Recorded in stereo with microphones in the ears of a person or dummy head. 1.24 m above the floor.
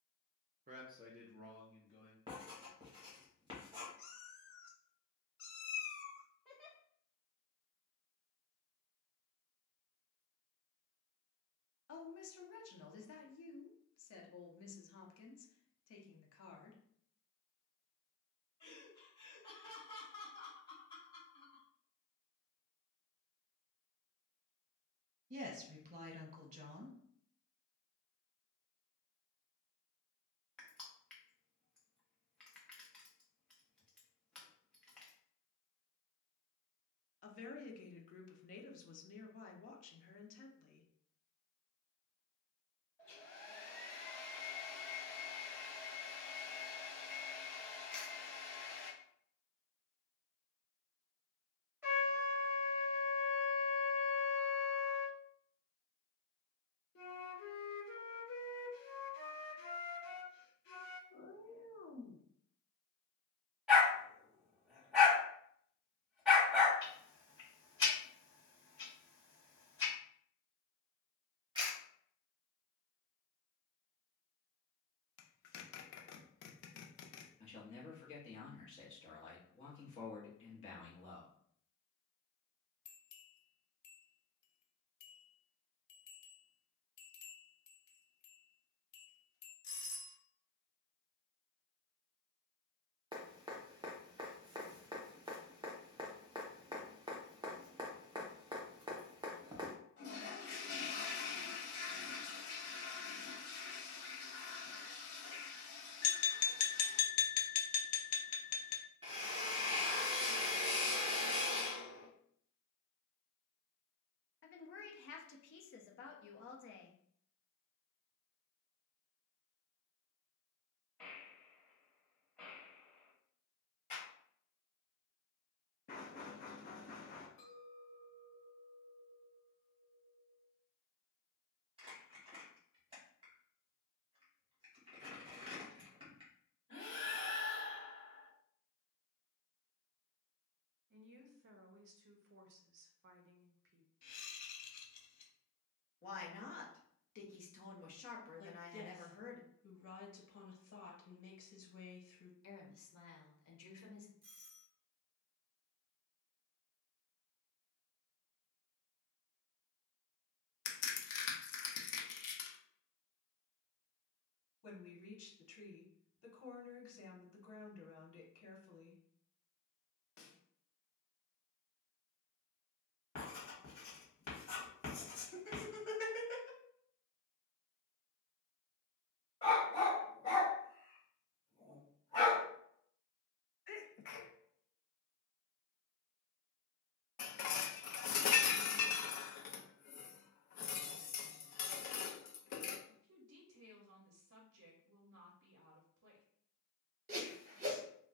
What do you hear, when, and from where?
0.7 s a man speaking: 40° right (ahead or behind), 0.5 m; by 2.2 s 30° left (ahead or behind), 1.2 m
2.3 s writing: 20° right (ahead or behind), 0.9 m
4.0 s a cat meowing: 70° left (ahead or behind), 1.2 m
6.5 s a giggle: 5° left (ahead or behind), 1.0 m
11.9 s a woman speaking: 65° left (ahead or behind), 0.8 m
18.6 s laughter: 25° left (ahead or behind), 1.4 m
25.3 s a woman speaking: 40° right (ahead or behind), 0.8 m
30.6 s crushing: 10° left (ahead or behind), 0.9 m
37.2 s a woman speaking: 35° left (ahead or behind), 0.6 m
43.0 s a hair dryer: 10° left (ahead or behind), 0.7 m
47.9 s a camera shutter: centre (ahead or behind), 0.5 m
51.8 s a trumpet: 10° right (ahead or behind), 0.8 m
57.0 s a flute: 50° left (ahead or behind), 0.8 m
61.1 s a cat meowing: 65° left (ahead or behind), 0.9 m
63.7 s a dog barking: centre (ahead or behind), 1.4 m
66.8 s ticking: 35° left (ahead or behind), 1.2 m
71.5 s a camera shutter: 20° right (ahead or behind), 1.0 m
75.2 s a zipper: 55° left (ahead or behind), 0.5 m
77.4 s a man speaking: 35° left (ahead or behind), 1.0 m
82.8 s a bell: 60° left (ahead or behind), 0.6 m
89.6 s a doorbell: 35° left (ahead or behind), 1.2 m
93.1 s dripping: 20° right (ahead or behind), 0.6 m
100.0 s a toilet flushing: 65° left (ahead or behind), 1.3 m
106.0 s tapping: 75° left (ahead or behind), 0.6 m
109.0 s a drill: 25° right (ahead or behind), 0.6 m
114.4 s a woman speaking: 60° left (ahead or behind), 0.7 m
121.0 s a gunshot: 15° left (ahead or behind), 1.3 m
123.9 s a clap: 35° left (ahead or behind), 1.4 m
125.9 s knocking: 50° left (ahead or behind), 0.8 m
127.4 s a clink: 60° left (ahead or behind), 1.0 m
131.8 s crumpling: 25° right (ahead or behind), 1.1 m
136.7 s breathing: 40° left (ahead or behind), 1.6 m
140.9 s a woman speaking: 60° right (ahead or behind), 0.5 m
144.0 s a whoosh: 40° left (ahead or behind), 0.9 m
146.0 s a woman speaking: 40° left (ahead or behind), 0.8 m
148.4 s a woman speaking: 70° left (ahead or behind), 1.2 m
152.4 s a woman speaking: 70° left (ahead or behind), 1.0 m
154.2 s a doorbell: 25° right (ahead or behind), 0.8 m
160.7 s a crack: 70° left (ahead or behind), 0.7 m
164.6 s a woman speaking: 80° left, 1.2 m
170.2 s a snare drum: 80° left, 0.8 m
173.2 s writing: 45° left (ahead or behind), 1.5 m
175.3 s laughter: 70° left (ahead or behind), 1.2 m
179.4 s a dog barking: 30° left (ahead or behind), 1.6 m
183.7 s a sneeze: 65° left (ahead or behind), 0.5 m
187.2 s dishes clattering: 55° left (ahead or behind), 0.5 m
192.9 s a woman speaking: 75° right (ahead or behind), 0.5 m
197.1 s a whoosh: 35° right (ahead or behind), 0.8 m